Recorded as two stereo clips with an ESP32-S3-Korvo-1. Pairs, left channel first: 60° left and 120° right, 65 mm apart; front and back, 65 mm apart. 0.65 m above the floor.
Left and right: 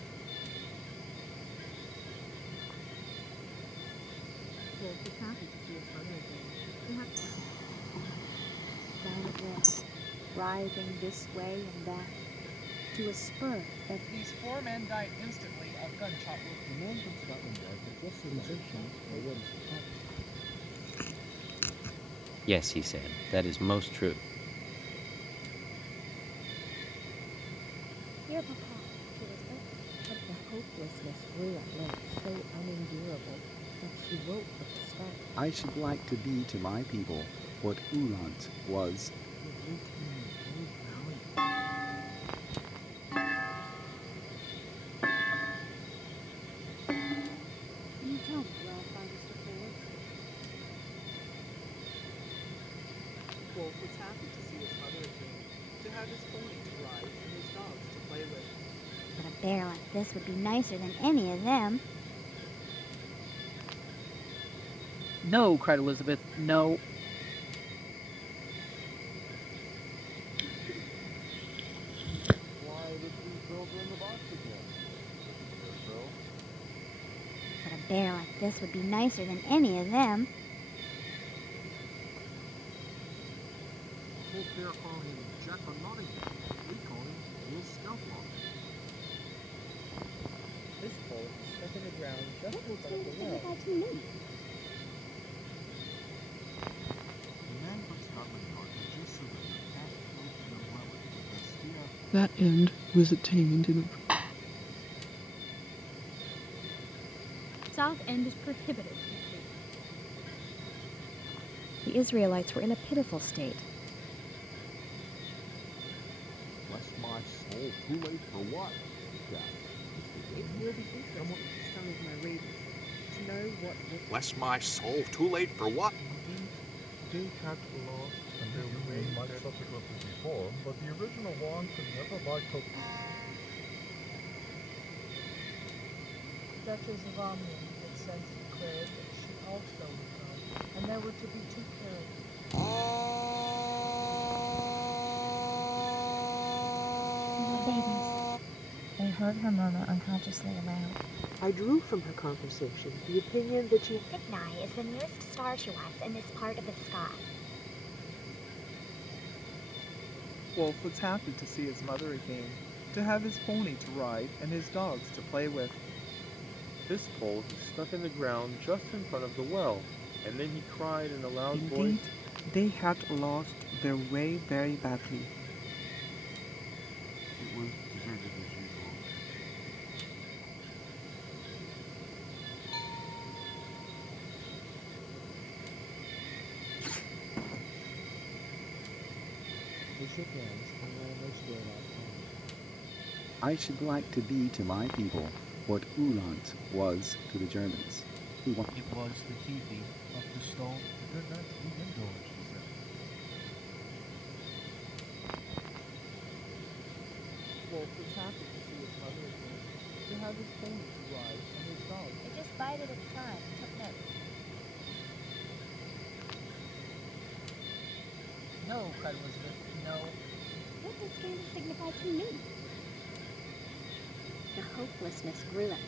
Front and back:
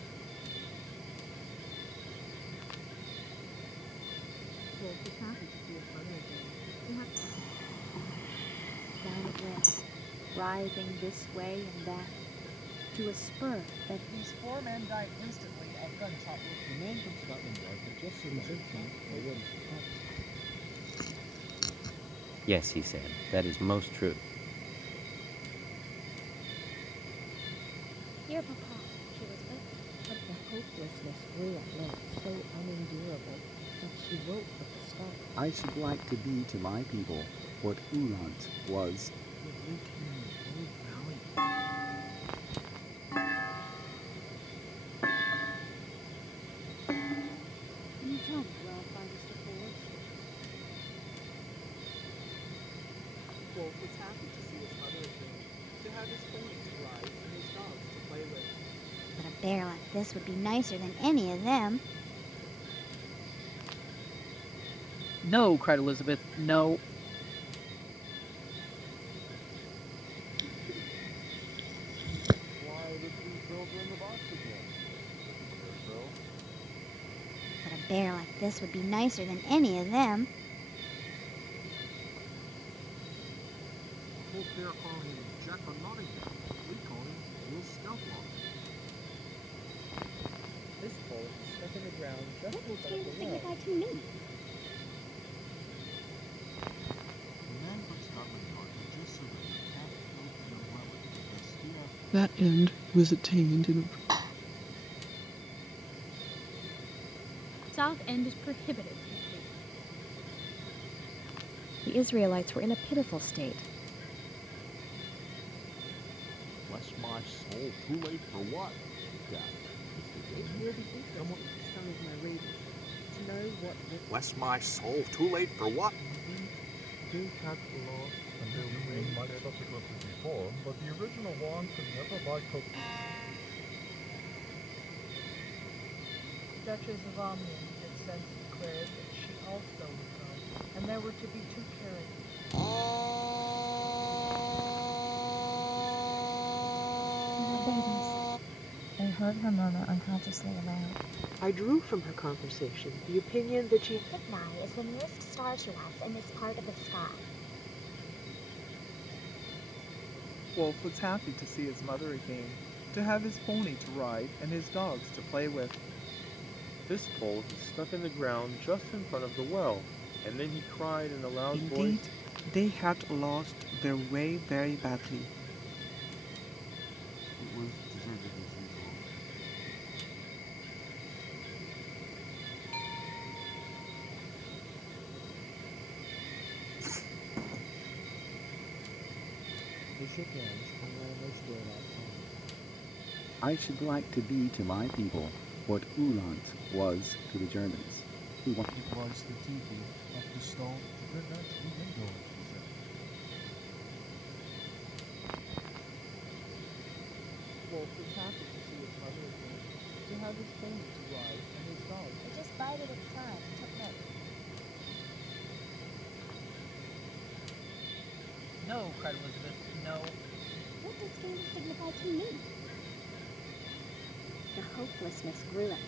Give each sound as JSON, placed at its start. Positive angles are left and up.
{"t": 4.8, "sound": "a woman speaking", "azimuth_deg": 20}
{"t": 7.2, "sound": "a bird", "azimuth_deg": 55}
{"t": 9.0, "sound": "a woman speaking", "azimuth_deg": -115}
{"t": 14.1, "sound": "a woman speaking", "azimuth_deg": 150}
{"t": 16.7, "sound": "a man speaking", "azimuth_deg": 90}
{"t": 18.2, "sound": "a man speaking", "azimuth_deg": 155}
{"t": 19.9, "sound": "tearing paper", "azimuth_deg": 5}
{"t": 22.5, "sound": "a man speaking", "azimuth_deg": 155}
{"t": 28.3, "sound": "a woman speaking", "azimuth_deg": -95}
{"t": 30.3, "sound": "a woman speaking", "azimuth_deg": -160}
{"t": 35.4, "sound": "a man speaking", "azimuth_deg": 150}
{"t": 39.4, "sound": "a man speaking", "azimuth_deg": 95}
{"t": 41.4, "sound": "a clunk", "azimuth_deg": -10}
{"t": 48.0, "sound": "a woman speaking", "azimuth_deg": -60}
{"t": 53.5, "sound": "a woman speaking", "azimuth_deg": 145}
{"t": 59.2, "sound": "a woman speaking", "azimuth_deg": 70}
{"t": 65.2, "sound": "a man speaking", "azimuth_deg": -65}
{"t": 70.4, "sound": "crushing", "azimuth_deg": 170}
{"t": 72.6, "sound": "a man speaking", "azimuth_deg": -155}
{"t": 77.7, "sound": "a woman speaking", "azimuth_deg": 95}
{"t": 84.2, "sound": "a man speaking", "azimuth_deg": -150}
{"t": 90.8, "sound": "a man speaking", "azimuth_deg": 120}
{"t": 92.5, "sound": "a woman speaking", "azimuth_deg": 90}
{"t": 97.5, "sound": "a man speaking", "azimuth_deg": 15}
{"t": 102.1, "sound": "a woman speaking", "azimuth_deg": 105}
{"t": 104.1, "sound": "a clap", "azimuth_deg": 170}
{"t": 107.7, "sound": "a woman speaking", "azimuth_deg": 45}
{"t": 111.9, "sound": "a woman speaking", "azimuth_deg": 30}
{"t": 116.7, "sound": "a man speaking", "azimuth_deg": 90}
{"t": 120.4, "sound": "a woman speaking", "azimuth_deg": 20}
{"t": 124.1, "sound": "a man speaking", "azimuth_deg": 150}
{"t": 126.0, "sound": "a man speaking", "azimuth_deg": -35}
{"t": 128.4, "sound": "a man speaking", "azimuth_deg": 115}
{"t": 132.7, "sound": "a violin", "azimuth_deg": -95}
{"t": 136.6, "sound": "a woman speaking", "azimuth_deg": -115}
{"t": 142.5, "sound": "a drill", "azimuth_deg": 20}
{"t": 147.4, "sound": "a woman speaking", "azimuth_deg": -50}
{"t": 151.4, "sound": "a woman speaking", "azimuth_deg": 75}
{"t": 154.1, "sound": "a woman speaking", "azimuth_deg": -15}
{"t": 160.6, "sound": "a woman speaking", "azimuth_deg": 30}
{"t": 166.9, "sound": "a man speaking", "azimuth_deg": -65}
{"t": 171.5, "sound": "a man speaking", "azimuth_deg": 90}
{"t": 177.4, "sound": "a man speaking", "azimuth_deg": -5}
{"t": 182.7, "sound": "a bell", "azimuth_deg": 60}
{"t": 186.8, "sound": "a squeak", "azimuth_deg": 130}
{"t": 190.0, "sound": "a man speaking", "azimuth_deg": -140}
{"t": 193.4, "sound": "a man speaking", "azimuth_deg": -50}
{"t": 198.8, "sound": "a man speaking", "azimuth_deg": 170}
{"t": 200.9, "sound": "a man speaking", "azimuth_deg": -20}
{"t": 207.7, "sound": "a woman speaking", "azimuth_deg": -170}
{"t": 212.2, "sound": "a woman speaking", "azimuth_deg": 170}
{"t": 218.6, "sound": "a man speaking", "azimuth_deg": -115}
{"t": 220.8, "sound": "a woman speaking", "azimuth_deg": 175}
{"t": 224.6, "sound": "a woman speaking", "azimuth_deg": -40}